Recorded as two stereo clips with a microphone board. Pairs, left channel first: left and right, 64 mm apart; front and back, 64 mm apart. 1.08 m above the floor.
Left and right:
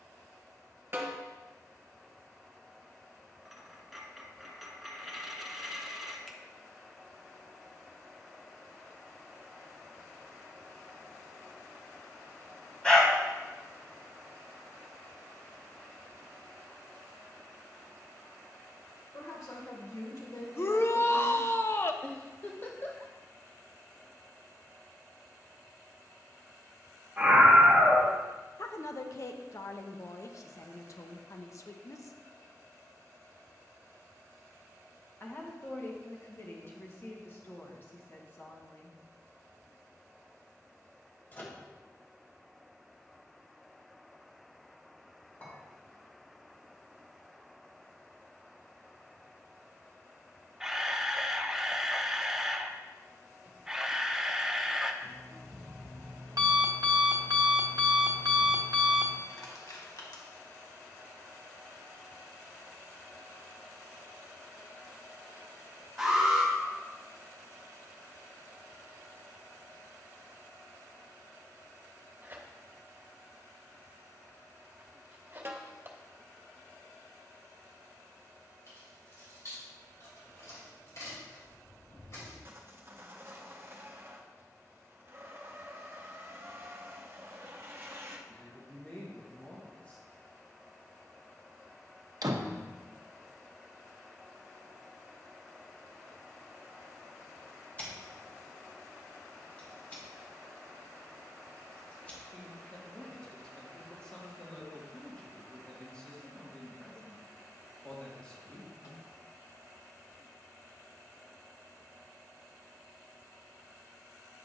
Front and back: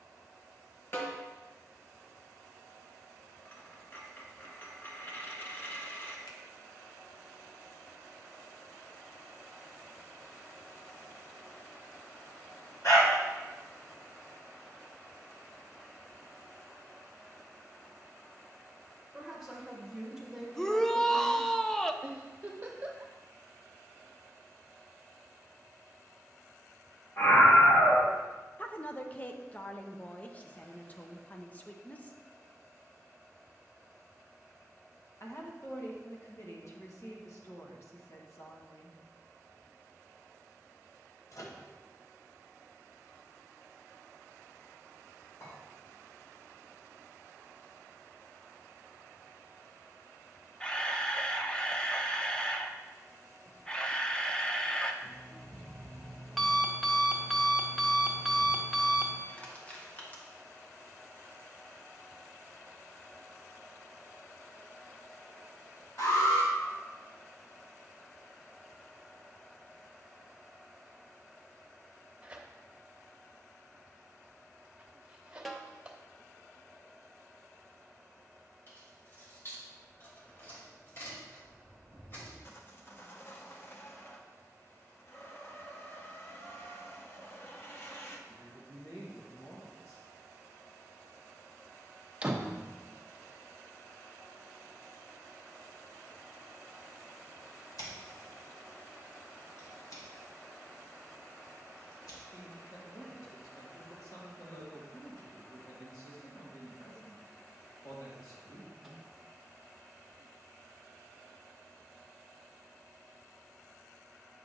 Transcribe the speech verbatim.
Perhaps I helped you to make the Have another cake, darling boy, she said in a tone of honeyed sweetness. I have authority from the committee to receive the stores, he said solemnly. They would be made with walls. King kept always expecting that some fellow Opuchi would have insisted on being president, or that his queen...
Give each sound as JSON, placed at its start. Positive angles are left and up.
{"t": 0.9, "sound": "a snare drum", "azimuth_deg": -45, "distance_m": 1.7}
{"t": 3.5, "sound": "a dropped coin", "azimuth_deg": -5, "distance_m": 1.2}
{"t": 6.3, "sound": "a finger snap", "azimuth_deg": 0, "distance_m": 0.8}
{"t": 12.8, "sound": "a dog barking", "azimuth_deg": 15, "distance_m": 1.8}
{"t": 19.1, "sound": "a woman speaking", "azimuth_deg": 95, "distance_m": 1.8}
{"t": 20.6, "sound": "a shout", "azimuth_deg": 80, "distance_m": 0.5}
{"t": 22.0, "sound": "a giggle", "azimuth_deg": 125, "distance_m": 1.1}
{"t": 27.2, "sound": "a scream", "azimuth_deg": -20, "distance_m": 1.3}
{"t": 28.6, "sound": "a woman speaking", "azimuth_deg": 65, "distance_m": 0.7}
{"t": 35.2, "sound": "a woman speaking", "azimuth_deg": 40, "distance_m": 1.3}
{"t": 41.3, "sound": "a microwave", "azimuth_deg": 30, "distance_m": 0.9}
{"t": 45.4, "sound": "a clink", "azimuth_deg": 25, "distance_m": 2.5}
{"t": 50.6, "sound": "a camera shutter", "azimuth_deg": -25, "distance_m": 0.5}
{"t": 55.0, "sound": "an alarm clock", "azimuth_deg": -90, "distance_m": 0.8}
{"t": 59.3, "sound": "crushing", "azimuth_deg": 65, "distance_m": 1.3}
{"t": 66.0, "sound": "an alarm", "azimuth_deg": -10, "distance_m": 3.5}
{"t": 72.2, "sound": "tearing paper", "azimuth_deg": -115, "distance_m": 1.0}
{"t": 75.5, "sound": "a snare drum", "azimuth_deg": -90, "distance_m": 0.8}
{"t": 78.7, "sound": "keys jangling", "azimuth_deg": 50, "distance_m": 3.5}
{"t": 82.5, "sound": "sawing", "azimuth_deg": -45, "distance_m": 0.7}
{"t": 88.3, "sound": "a man speaking", "azimuth_deg": 30, "distance_m": 1.2}
{"t": 92.2, "sound": "a door slam", "azimuth_deg": -105, "distance_m": 0.7}
{"t": 97.8, "sound": "scissors", "azimuth_deg": 20, "distance_m": 1.9}
{"t": 102.3, "sound": "a man speaking", "azimuth_deg": 15, "distance_m": 1.8}
{"t": 108.8, "sound": "a microwave", "azimuth_deg": 95, "distance_m": 1.0}